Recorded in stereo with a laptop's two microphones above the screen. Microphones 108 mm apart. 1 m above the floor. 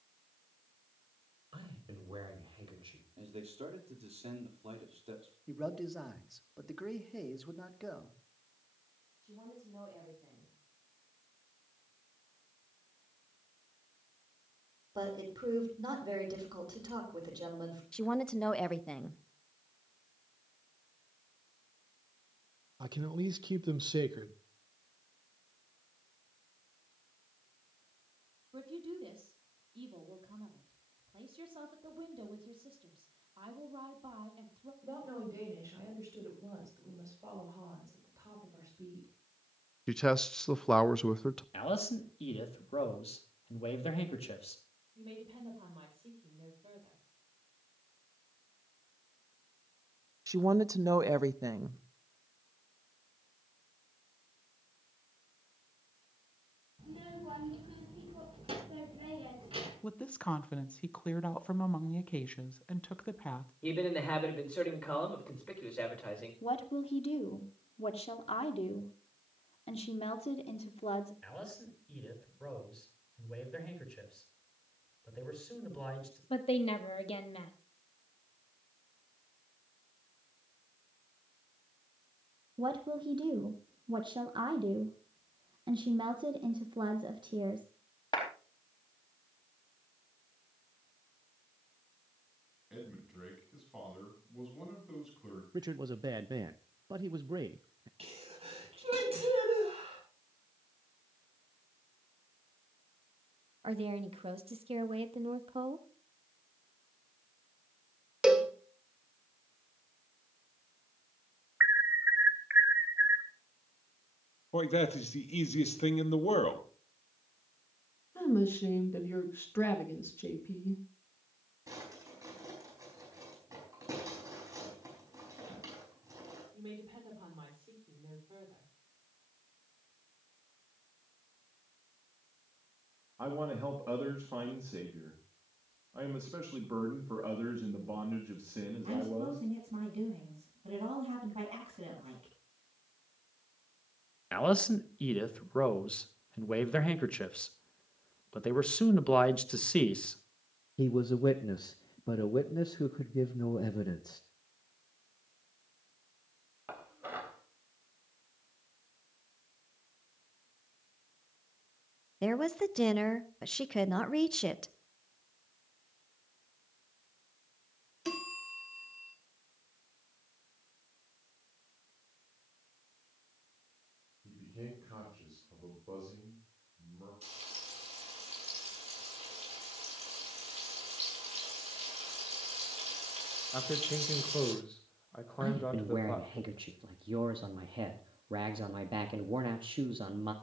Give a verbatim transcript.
As they started to descend the flight of steps, He rubbed his eyes, but the gray haze would not go. She wanted to know everything. But it proved not very difficult to talk with a gentleman. She wanted to know everything. I can at least keep them sacred. For if you do this, evil will come of it. Place yourself at the window with your sisters. I will ride by and throw... Not knowing Danish, I understood at once that we must follow Hans at the top of our speed. She tests the flowers with her tongue. Alice and Edith rose and waved their handkerchiefs. You may depend upon my seeking no further. She wanted to know everything. No one could pick up so players. With this confidence, he cleared out from among the acacias and took the path. He had been in the habit of inserting a column of conspicuous advertising. What will he do? What shall I do? And she melted into floods. Alice and Edith rose and waved their handkerchiefs, but they were soon obliged to... But they never again met. What will he do? What shall I do? And she melted into floods of tears. Edmund Drake, his father, was one of those clerks. Richard was a bad man, but he was brave. Are there any crows to scare away at the North Pole? Why, that is the easiest thing in the world. I'm ashamed of your extravagance, J P. You may depend upon my seeking no further. I want to help others find the Savior. I am especially burdened for others in the bondage of sin as I was. I'm supposing it's my doings, but it all happened by accident like. Alice and Edith rose and waved their handkerchiefs, but they were soon obliged to cease. He was a witness, but a witness who could give no evidence. There was the dinner, but she could not reach it. He became conscious of a buzzing, murmur. After changing clothes, I climbed onto the platform. I've been wearing a handkerchief like yours on my head, rags on my back, and worn-out shoes on my...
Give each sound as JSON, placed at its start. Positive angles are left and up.
{"t": 1.5, "sound": "a man speaking", "side_deg": -55, "distance_m": 5.0}
{"t": 3.2, "sound": "a man speaking", "side_deg": -75, "distance_m": 3.0}
{"t": 5.5, "sound": "a man speaking", "side_deg": 0, "distance_m": 2.0}
{"t": 9.2, "sound": "a woman speaking", "side_deg": -25, "distance_m": 10.0}
{"t": 14.9, "sound": "a woman speaking", "side_deg": -40, "distance_m": 3.0}
{"t": 17.9, "sound": "a woman speaking", "side_deg": 5, "distance_m": 0.6}
{"t": 22.8, "sound": "a man speaking", "side_deg": -45, "distance_m": 0.7}
{"t": 28.5, "sound": "a woman speaking", "side_deg": -55, "distance_m": 2.5}
{"t": 34.8, "sound": "a woman speaking", "side_deg": -30, "distance_m": 6.0}
{"t": 39.9, "sound": "a man speaking", "side_deg": 5, "distance_m": 0.5}
{"t": 41.5, "sound": "a man speaking", "side_deg": 70, "distance_m": 1.8}
{"t": 45.0, "sound": "a woman speaking", "side_deg": -65, "distance_m": 5.0}
{"t": 50.3, "sound": "a woman speaking", "side_deg": -30, "distance_m": 0.6}
{"t": 56.8, "sound": "a child speaking", "side_deg": -60, "distance_m": 9.0}
{"t": 59.8, "sound": "a woman speaking", "side_deg": 10, "distance_m": 0.6}
{"t": 63.6, "sound": "a man speaking", "side_deg": 10, "distance_m": 4.5}
{"t": 66.4, "sound": "a woman speaking", "side_deg": 70, "distance_m": 2.0}
{"t": 71.2, "sound": "a man speaking", "side_deg": 0, "distance_m": 7.5}
{"t": 76.3, "sound": "a woman speaking", "side_deg": 60, "distance_m": 1.3}
{"t": 82.6, "sound": "a woman speaking", "side_deg": -45, "distance_m": 1.0}
{"t": 88.1, "sound": "a clap", "side_deg": 45, "distance_m": 4.0}
{"t": 92.7, "sound": "a man speaking", "side_deg": -5, "distance_m": 8.0}
{"t": 95.5, "sound": "a man speaking", "side_deg": -40, "distance_m": 0.5}
{"t": 98.0, "sound": "a sneeze", "side_deg": -70, "distance_m": 8.5}
{"t": 103.6, "sound": "a woman speaking", "side_deg": -60, "distance_m": 1.2}
{"t": 108.2, "sound": "a cowbell", "side_deg": -5, "distance_m": 3.0}
{"t": 111.6, "sound": "an alarm", "side_deg": -15, "distance_m": 1.6}
{"t": 114.5, "sound": "a man speaking", "side_deg": 80, "distance_m": 1.3}
{"t": 118.2, "sound": "a woman speaking", "side_deg": 20, "distance_m": 1.7}
{"t": 121.7, "sound": "a drawer", "side_deg": -30, "distance_m": 4.5}
{"t": 126.5, "sound": "a woman speaking", "side_deg": -50, "distance_m": 4.0}
{"t": 133.2, "sound": "a man speaking", "side_deg": -30, "distance_m": 1.7}
{"t": 138.8, "sound": "a woman speaking", "side_deg": -85, "distance_m": 9.5}
{"t": 144.3, "sound": "a man speaking", "side_deg": 10, "distance_m": 1.2}
{"t": 150.8, "sound": "a man speaking", "side_deg": 40, "distance_m": 0.6}
{"t": 156.7, "sound": "dishes clattering", "side_deg": -20, "distance_m": 3.5}
{"t": 162.2, "sound": "a woman speaking", "side_deg": 5, "distance_m": 0.8}
{"t": 168.1, "sound": "a bell", "side_deg": 0, "distance_m": 1.5}
{"t": 174.2, "sound": "a man speaking", "side_deg": -35, "distance_m": 4.5}
{"t": 177.2, "sound": "frying", "side_deg": -85, "distance_m": 10.0}
{"t": 183.5, "sound": "a man speaking", "side_deg": 10, "distance_m": 1.0}
{"t": 185.4, "sound": "a man speaking", "side_deg": -50, "distance_m": 1.2}